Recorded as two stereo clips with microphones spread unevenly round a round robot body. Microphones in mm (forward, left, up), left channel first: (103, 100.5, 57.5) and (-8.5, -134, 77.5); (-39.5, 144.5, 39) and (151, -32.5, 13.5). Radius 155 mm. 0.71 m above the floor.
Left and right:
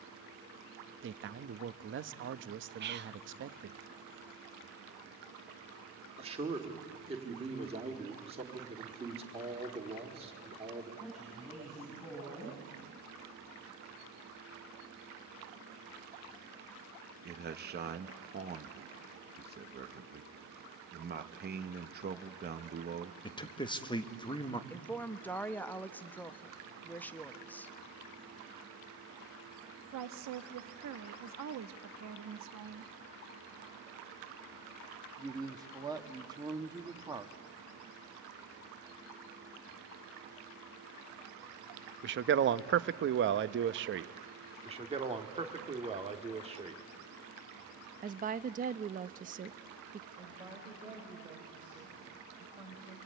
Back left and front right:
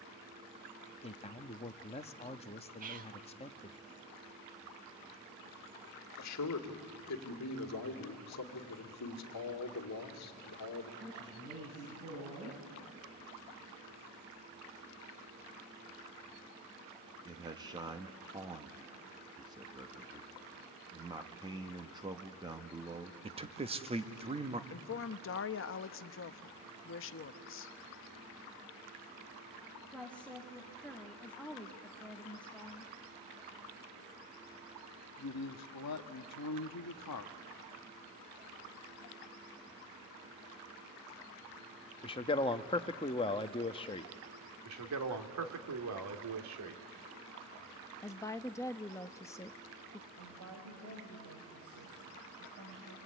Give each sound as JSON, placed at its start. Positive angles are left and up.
{"t": 1.0, "sound": "a man speaking", "azimuth_deg": -155, "distance_m": 0.7}
{"t": 2.8, "sound": "whispering", "azimuth_deg": -75, "distance_m": 0.6}
{"t": 6.2, "sound": "a man speaking", "azimuth_deg": 175, "distance_m": 2.0}
{"t": 11.0, "sound": "a woman speaking", "azimuth_deg": -25, "distance_m": 8.0}
{"t": 17.2, "sound": "a man speaking", "azimuth_deg": -95, "distance_m": 1.1}
{"t": 23.2, "sound": "a man speaking", "azimuth_deg": 5, "distance_m": 1.3}
{"t": 24.7, "sound": "a woman speaking", "azimuth_deg": 140, "distance_m": 0.7}
{"t": 29.9, "sound": "a woman speaking", "azimuth_deg": -135, "distance_m": 1.0}
{"t": 35.2, "sound": "a man speaking", "azimuth_deg": 165, "distance_m": 1.0}
{"t": 42.0, "sound": "a man speaking", "azimuth_deg": -150, "distance_m": 0.7}
{"t": 44.6, "sound": "a man speaking", "azimuth_deg": -45, "distance_m": 2.0}
{"t": 48.0, "sound": "a woman speaking", "azimuth_deg": -145, "distance_m": 0.6}
{"t": 50.2, "sound": "a woman speaking", "azimuth_deg": -45, "distance_m": 4.0}